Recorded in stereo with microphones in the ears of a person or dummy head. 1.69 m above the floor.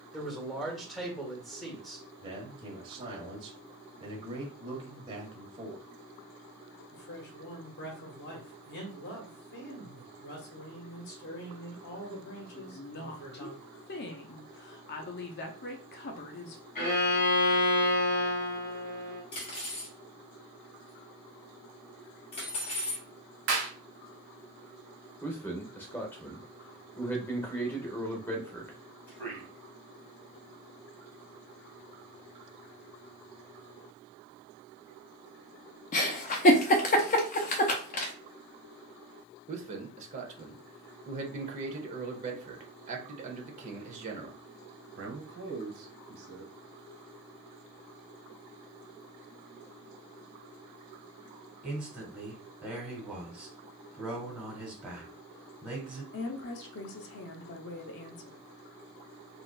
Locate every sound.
0.1 s a man speaking: centre (ahead or behind), 1.2 m
2.2 s a man speaking: 30° right (ahead or behind), 1.2 m
6.9 s a man speaking: 60° left (ahead or behind), 1.3 m
12.5 s a woman speaking: 50° left (ahead or behind), 0.7 m
16.8 s a violin: 40° left (ahead or behind), 1.9 m
19.3 s cutlery clinking: 30° left (ahead or behind), 1.4 m
23.5 s a clap: 60° right (ahead or behind), 1.0 m
25.2 s a man speaking: 10° left (ahead or behind), 0.8 m
29.1 s a man speaking: 5° left (ahead or behind), 1.6 m
35.9 s a giggle: 40° left (ahead or behind), 0.7 m
39.5 s a man speaking: 40° right (ahead or behind), 0.9 m
45.0 s a man speaking: 75° right (ahead or behind), 1.7 m
51.6 s a man speaking: 5° right (ahead or behind), 1.7 m
56.1 s a woman speaking: 60° left (ahead or behind), 0.7 m